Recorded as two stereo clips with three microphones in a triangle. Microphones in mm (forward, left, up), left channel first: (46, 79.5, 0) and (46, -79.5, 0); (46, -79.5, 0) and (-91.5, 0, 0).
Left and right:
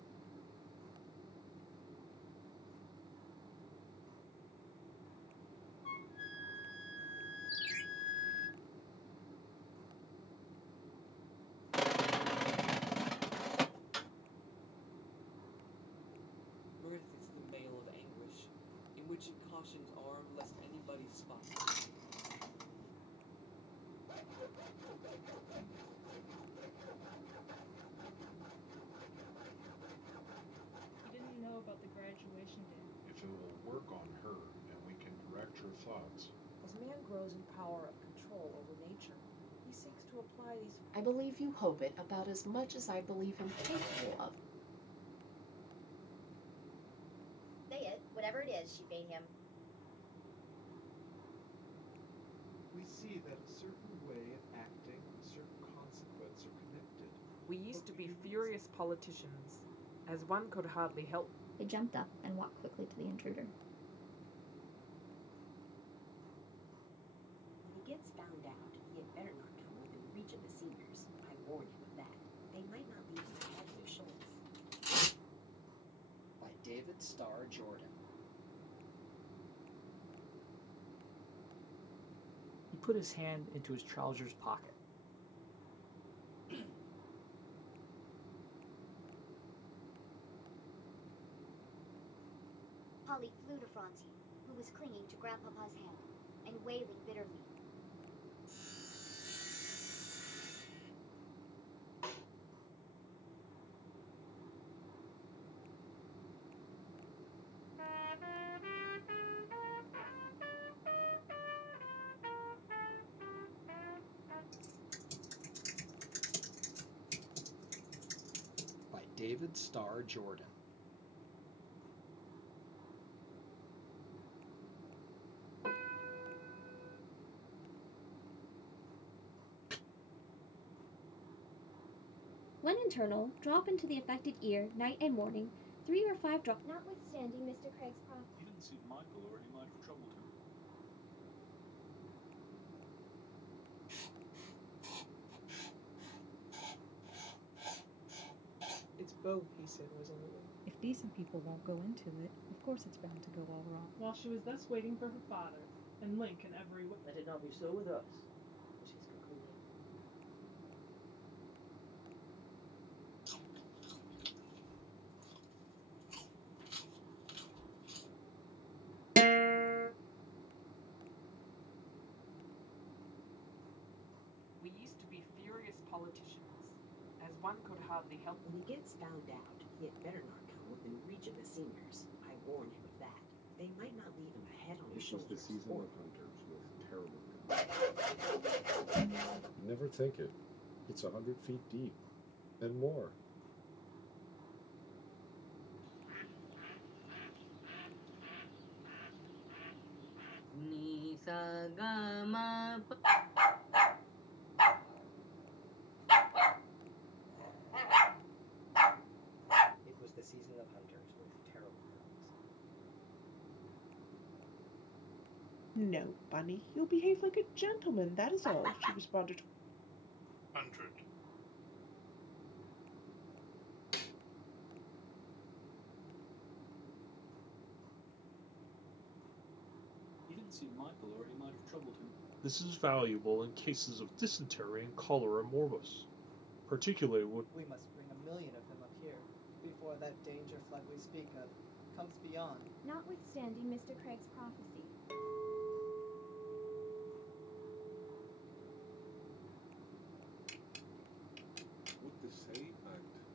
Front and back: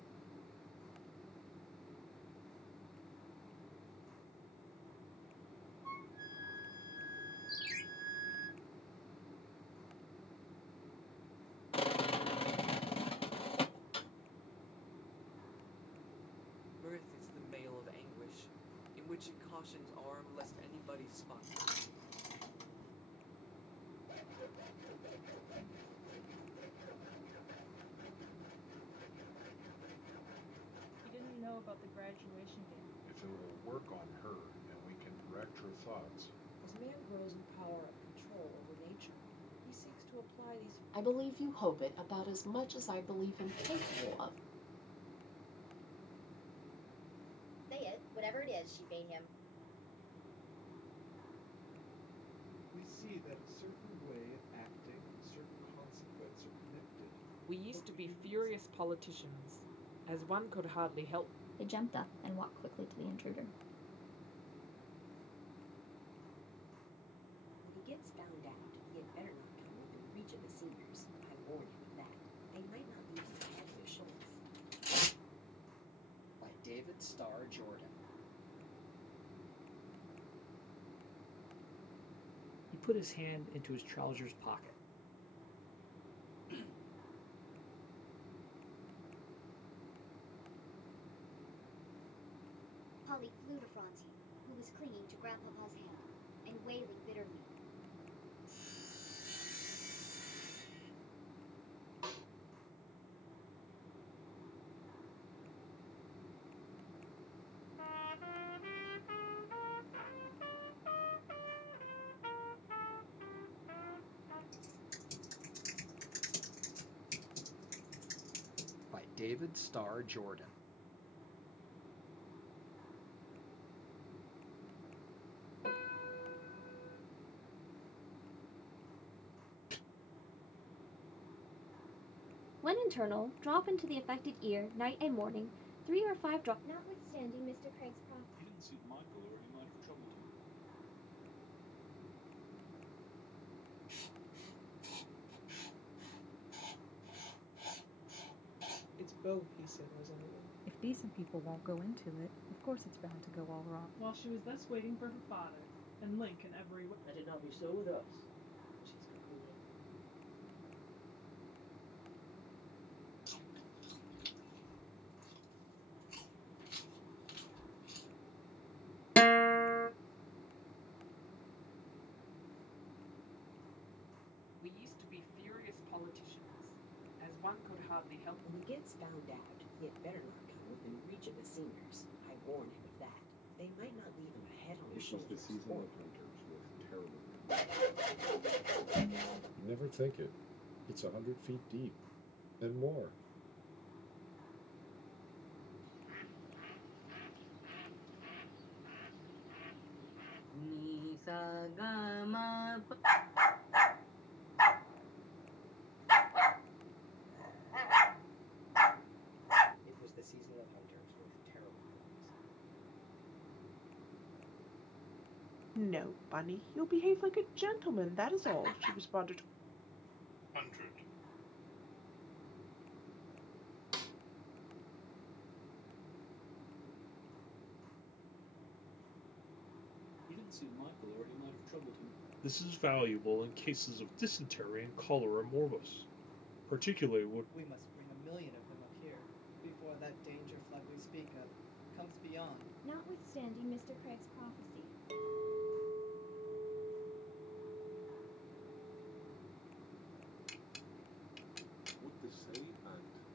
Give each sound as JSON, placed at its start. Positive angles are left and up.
{"t": 5.8, "sound": "a flute", "azimuth_deg": 90, "distance_m": 1.0}
{"t": 7.5, "sound": "a ringtone", "azimuth_deg": -45, "distance_m": 1.7}
{"t": 11.7, "sound": "a rattle", "azimuth_deg": 0, "distance_m": 0.5}
{"t": 16.8, "sound": "a man speaking", "azimuth_deg": 60, "distance_m": 0.9}
{"t": 20.4, "sound": "a dropped coin", "azimuth_deg": 5, "distance_m": 1.5}
{"t": 24.1, "sound": "scissors", "azimuth_deg": -40, "distance_m": 3.5}
{"t": 31.0, "sound": "a woman speaking", "azimuth_deg": 75, "distance_m": 1.0}
{"t": 33.0, "sound": "a man speaking", "azimuth_deg": -100, "distance_m": 1.5}
{"t": 36.6, "sound": "a woman speaking", "azimuth_deg": -15, "distance_m": 1.7}
{"t": 40.9, "sound": "a woman speaking", "azimuth_deg": -90, "distance_m": 1.4}
{"t": 43.4, "sound": "a drawer", "azimuth_deg": -45, "distance_m": 3.0}
{"t": 47.7, "sound": "a woman speaking", "azimuth_deg": -55, "distance_m": 2.5}
{"t": 52.7, "sound": "a man speaking", "azimuth_deg": -60, "distance_m": 2.5}
{"t": 57.5, "sound": "a woman speaking", "azimuth_deg": -160, "distance_m": 0.6}
{"t": 61.6, "sound": "a woman speaking", "azimuth_deg": -75, "distance_m": 1.0}
{"t": 67.6, "sound": "a woman speaking", "azimuth_deg": -15, "distance_m": 1.9}
{"t": 73.2, "sound": "tearing paper", "azimuth_deg": -50, "distance_m": 2.5}
{"t": 76.4, "sound": "a man speaking", "azimuth_deg": -55, "distance_m": 1.9}
{"t": 82.7, "sound": "a man speaking", "azimuth_deg": -20, "distance_m": 0.8}
{"t": 86.5, "sound": "throat clearing", "azimuth_deg": -45, "distance_m": 2.0}
{"t": 93.1, "sound": "a woman speaking", "azimuth_deg": -45, "distance_m": 4.0}
{"t": 98.5, "sound": "sawing", "azimuth_deg": -20, "distance_m": 3.5}
{"t": 102.0, "sound": "a snare drum", "azimuth_deg": 140, "distance_m": 0.7}
{"t": 107.8, "sound": "a trumpet", "azimuth_deg": -65, "distance_m": 1.0}
{"t": 114.5, "sound": "typing on a keyboard", "azimuth_deg": -45, "distance_m": 3.0}
{"t": 118.9, "sound": "a man speaking", "azimuth_deg": -130, "distance_m": 0.6}
{"t": 125.6, "sound": "a piano", "azimuth_deg": -25, "distance_m": 3.5}
{"t": 129.7, "sound": "chopping", "azimuth_deg": -5, "distance_m": 1.9}
{"t": 132.6, "sound": "a woman speaking", "azimuth_deg": 70, "distance_m": 0.6}
{"t": 136.6, "sound": "a woman speaking", "azimuth_deg": -20, "distance_m": 3.0}
{"t": 138.4, "sound": "a man speaking", "azimuth_deg": -25, "distance_m": 2.5}
{"t": 143.9, "sound": "writing", "azimuth_deg": -20, "distance_m": 4.0}
{"t": 145.5, "sound": "writing", "azimuth_deg": -40, "distance_m": 2.0}
{"t": 149.0, "sound": "a woman speaking", "azimuth_deg": -40, "distance_m": 2.5}
{"t": 150.7, "sound": "a woman speaking", "azimuth_deg": -105, "distance_m": 0.5}
{"t": 154.0, "sound": "a woman speaking", "azimuth_deg": -60, "distance_m": 1.6}
{"t": 157.0, "sound": "a woman speaking", "azimuth_deg": -20, "distance_m": 1.7}
{"t": 163.3, "sound": "chewing", "azimuth_deg": -35, "distance_m": 1.9}
{"t": 169.2, "sound": "a guitar", "azimuth_deg": -110, "distance_m": 0.8}
{"t": 174.6, "sound": "a woman speaking", "azimuth_deg": -45, "distance_m": 4.0}
{"t": 178.4, "sound": "a woman speaking", "azimuth_deg": -50, "distance_m": 2.5}
{"t": 184.9, "sound": "a man speaking", "azimuth_deg": -25, "distance_m": 0.7}
{"t": 187.5, "sound": "scissors", "azimuth_deg": -55, "distance_m": 2.5}
{"t": 189.6, "sound": "a man speaking", "azimuth_deg": 160, "distance_m": 0.6}
{"t": 195.8, "sound": "a bird", "azimuth_deg": -45, "distance_m": 1.5}
{"t": 200.5, "sound": "singing", "azimuth_deg": 10, "distance_m": 0.8}
{"t": 203.0, "sound": "a dog barking", "azimuth_deg": 35, "distance_m": 1.1}
{"t": 209.8, "sound": "a man speaking", "azimuth_deg": -20, "distance_m": 3.0}
{"t": 215.8, "sound": "a woman speaking", "azimuth_deg": 70, "distance_m": 0.5}
{"t": 218.4, "sound": "laughter", "azimuth_deg": -15, "distance_m": 1.2}
{"t": 220.5, "sound": "a man speaking", "azimuth_deg": -45, "distance_m": 4.0}
{"t": 223.9, "sound": "a snare drum", "azimuth_deg": 90, "distance_m": 0.6}
{"t": 230.3, "sound": "a man speaking", "azimuth_deg": -45, "distance_m": 2.0}
{"t": 232.4, "sound": "a man speaking", "azimuth_deg": -25, "distance_m": 0.7}
{"t": 237.5, "sound": "a woman speaking", "azimuth_deg": -30, "distance_m": 1.3}
{"t": 242.8, "sound": "a woman speaking", "azimuth_deg": -15, "distance_m": 1.0}
{"t": 245.1, "sound": "a clink", "azimuth_deg": -165, "distance_m": 0.6}
{"t": 250.5, "sound": "a camera shutter", "azimuth_deg": -120, "distance_m": 1.2}
{"t": 252.0, "sound": "a man speaking", "azimuth_deg": -90, "distance_m": 1.3}